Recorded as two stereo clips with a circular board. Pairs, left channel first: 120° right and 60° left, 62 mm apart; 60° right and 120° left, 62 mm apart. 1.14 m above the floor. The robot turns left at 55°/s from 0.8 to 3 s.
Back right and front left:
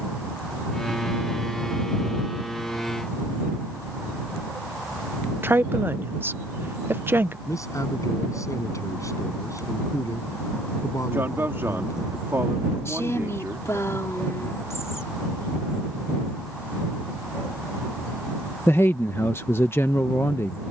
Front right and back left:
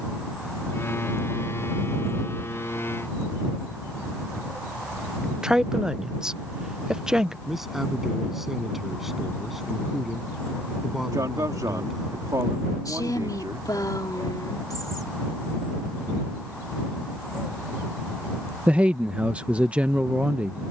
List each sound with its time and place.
5.4 s a woman speaking: 50° left
7.5 s a man speaking: 155° right
11.1 s a man speaking: 110° left
12.8 s a woman speaking: 75° right
18.7 s a man speaking: 170° right